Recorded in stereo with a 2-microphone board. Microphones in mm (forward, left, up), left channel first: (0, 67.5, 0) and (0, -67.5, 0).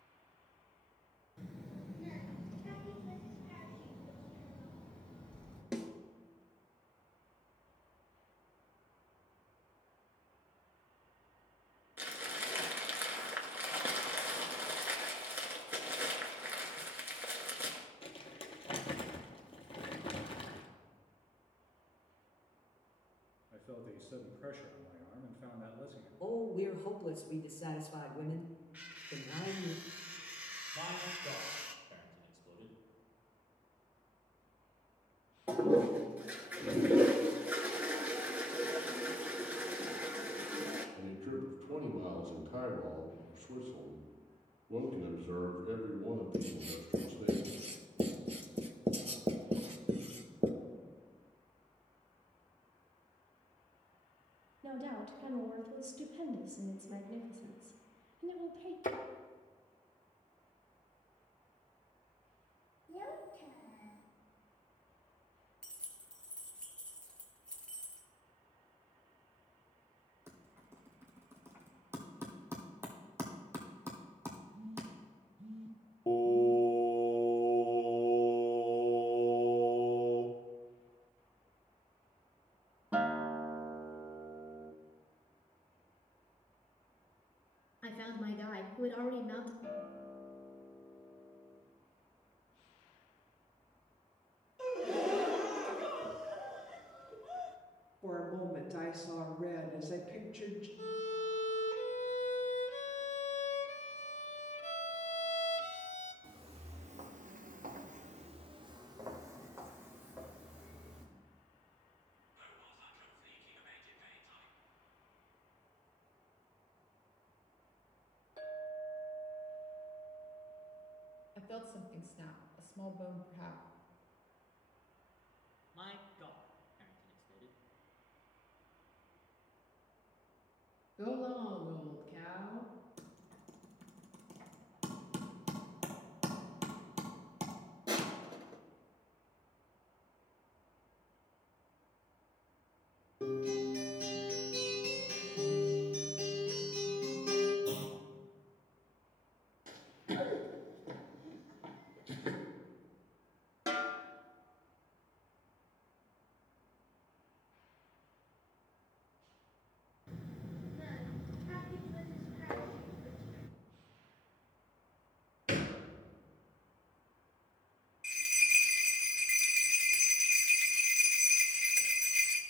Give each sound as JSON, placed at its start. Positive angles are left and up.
{"t": 1.4, "sound": "a child speaking", "side_deg": -5, "distance_m": 1.2}
{"t": 5.7, "sound": "a snare drum", "side_deg": -5, "distance_m": 0.9}
{"t": 12.0, "sound": "crumpling", "side_deg": -15, "distance_m": 1.2}
{"t": 18.0, "sound": "crumpling", "side_deg": 45, "distance_m": 0.9}
{"t": 23.5, "sound": "a man speaking", "side_deg": -15, "distance_m": 1.3}
{"t": 26.2, "sound": "a man speaking", "side_deg": 45, "distance_m": 1.7}
{"t": 28.7, "sound": "cutlery clinking", "side_deg": -10, "distance_m": 0.8}
{"t": 30.7, "sound": "a man speaking", "side_deg": -45, "distance_m": 2.5}
{"t": 35.5, "sound": "a toilet flushing", "side_deg": -15, "distance_m": 0.8}
{"t": 41.0, "sound": "a man speaking", "side_deg": -60, "distance_m": 3.0}
{"t": 46.3, "sound": "writing", "side_deg": -50, "distance_m": 0.8}
{"t": 54.6, "sound": "a woman speaking", "side_deg": -55, "distance_m": 2.5}
{"t": 58.8, "sound": "a thud", "side_deg": 75, "distance_m": 1.2}
{"t": 62.9, "sound": "a child speaking", "side_deg": 10, "distance_m": 3.0}
{"t": 65.6, "sound": "keys jangling", "side_deg": 10, "distance_m": 1.3}
{"t": 70.3, "sound": "typing on a keyboard", "side_deg": -20, "distance_m": 1.4}
{"t": 74.5, "sound": "a phone buzzing", "side_deg": -55, "distance_m": 1.0}
{"t": 76.1, "sound": "singing", "side_deg": 30, "distance_m": 0.9}
{"t": 82.9, "sound": "a guitar", "side_deg": -10, "distance_m": 0.7}
{"t": 87.8, "sound": "a woman speaking", "side_deg": 15, "distance_m": 1.2}
{"t": 89.6, "sound": "a guitar", "side_deg": 15, "distance_m": 2.0}
{"t": 94.6, "sound": "a gasp", "side_deg": -5, "distance_m": 0.9}
{"t": 98.0, "sound": "a woman speaking", "side_deg": -5, "distance_m": 2.0}
{"t": 100.8, "sound": "a violin", "side_deg": 60, "distance_m": 0.7}
{"t": 106.2, "sound": "footsteps", "side_deg": -40, "distance_m": 1.5}
{"t": 112.4, "sound": "whispering", "side_deg": -20, "distance_m": 3.5}
{"t": 118.4, "sound": "a clink", "side_deg": -70, "distance_m": 2.5}
{"t": 121.3, "sound": "a woman speaking", "side_deg": 50, "distance_m": 1.8}
{"t": 125.7, "sound": "a man speaking", "side_deg": 10, "distance_m": 1.5}
{"t": 131.0, "sound": "a woman speaking", "side_deg": 25, "distance_m": 1.7}
{"t": 133.0, "sound": "typing on a keyboard", "side_deg": -60, "distance_m": 1.2}
{"t": 137.9, "sound": "crushing", "side_deg": -35, "distance_m": 0.8}
{"t": 143.2, "sound": "a guitar", "side_deg": -10, "distance_m": 2.5}
{"t": 147.7, "sound": "a clunk", "side_deg": -30, "distance_m": 1.8}
{"t": 149.7, "sound": "running footsteps", "side_deg": -85, "distance_m": 1.6}
{"t": 153.7, "sound": "a snare drum", "side_deg": -25, "distance_m": 2.0}
{"t": 160.1, "sound": "a child speaking", "side_deg": -10, "distance_m": 0.8}
{"t": 162.5, "sound": "a thud", "side_deg": -15, "distance_m": 2.0}
{"t": 165.5, "sound": "a thud", "side_deg": -80, "distance_m": 1.7}
{"t": 168.0, "sound": "a bell", "side_deg": -5, "distance_m": 1.4}